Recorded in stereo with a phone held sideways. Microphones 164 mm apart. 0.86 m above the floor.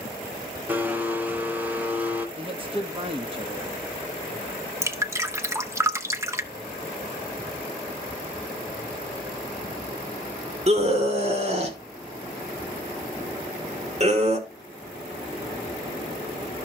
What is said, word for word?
And yet stood by each other. Uh, uh.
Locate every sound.
0.7 s a blender: 10° right (ahead or behind), 1.6 m
2.4 s a man speaking: 30° right (ahead or behind), 1.2 m
4.8 s dripping: 15° right (ahead or behind), 0.9 m
10.7 s a scream: 40° right (ahead or behind), 3 m